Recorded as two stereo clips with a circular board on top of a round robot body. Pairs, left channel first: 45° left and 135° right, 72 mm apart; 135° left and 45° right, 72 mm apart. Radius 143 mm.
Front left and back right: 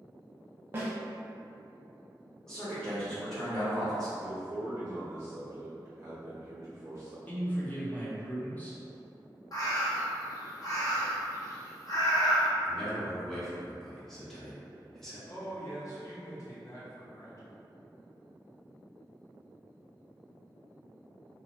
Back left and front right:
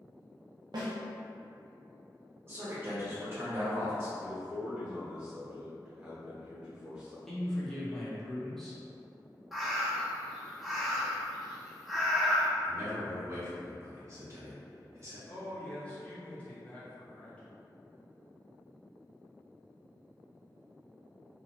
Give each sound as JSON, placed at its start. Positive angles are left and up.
{"t": 0.7, "sound": "a snare drum", "azimuth_deg": -70, "distance_m": 0.7}
{"t": 2.5, "sound": "a man speaking", "azimuth_deg": -30, "distance_m": 1.7}
{"t": 4.2, "sound": "a man speaking", "azimuth_deg": -110, "distance_m": 1.0}
{"t": 7.3, "sound": "a man speaking", "azimuth_deg": 60, "distance_m": 1.2}
{"t": 9.5, "sound": "a bird", "azimuth_deg": 45, "distance_m": 1.1}
{"t": 12.7, "sound": "a man speaking", "azimuth_deg": -35, "distance_m": 1.4}
{"t": 15.3, "sound": "a man speaking", "azimuth_deg": 70, "distance_m": 1.3}